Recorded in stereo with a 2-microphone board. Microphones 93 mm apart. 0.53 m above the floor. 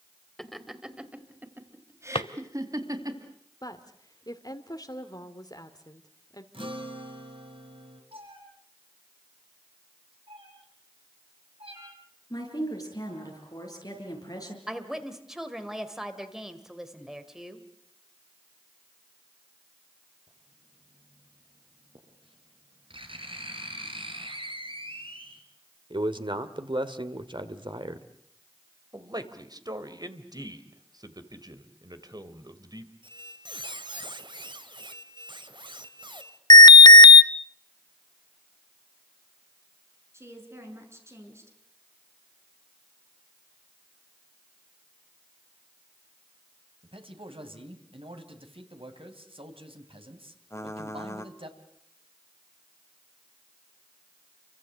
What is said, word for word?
But if M. Fauchelevent was absent, and my fingers cannot, of course, get the impression. I have witnessed children lay aside their games to listen thereto. It was not the blessing which I desired. A likely story indeed, said the pigeon in a tone of the deep. She is very much changed. The petty bourgeoisie, in order to defeat the workers, soldiers, and peasants, would combine with a depth.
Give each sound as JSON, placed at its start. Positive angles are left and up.
{"t": 0.4, "sound": "laughter", "side_deg": 5, "distance_m": 2.5}
{"t": 2.1, "sound": "a drawer", "side_deg": 75, "distance_m": 0.7}
{"t": 3.6, "sound": "a woman speaking", "side_deg": 45, "distance_m": 1.6}
{"t": 6.5, "sound": "a guitar", "side_deg": -70, "distance_m": 4.5}
{"t": 8.1, "sound": "a cat meowing", "side_deg": -80, "distance_m": 8.0}
{"t": 12.3, "sound": "a woman speaking", "side_deg": 40, "distance_m": 8.0}
{"t": 14.7, "sound": "a woman speaking", "side_deg": -5, "distance_m": 2.0}
{"t": 20.3, "sound": "writing", "side_deg": -70, "distance_m": 5.0}
{"t": 25.9, "sound": "a man speaking", "side_deg": -60, "distance_m": 1.9}
{"t": 28.9, "sound": "a man speaking", "side_deg": -45, "distance_m": 2.5}
{"t": 33.0, "sound": "a squeak", "side_deg": -60, "distance_m": 1.6}
{"t": 36.5, "sound": "an alarm", "side_deg": 50, "distance_m": 0.7}
{"t": 40.1, "sound": "a woman speaking", "side_deg": -30, "distance_m": 6.0}
{"t": 46.8, "sound": "a man speaking", "side_deg": -75, "distance_m": 3.0}
{"t": 50.5, "sound": "typing on a keyboard", "side_deg": 30, "distance_m": 1.2}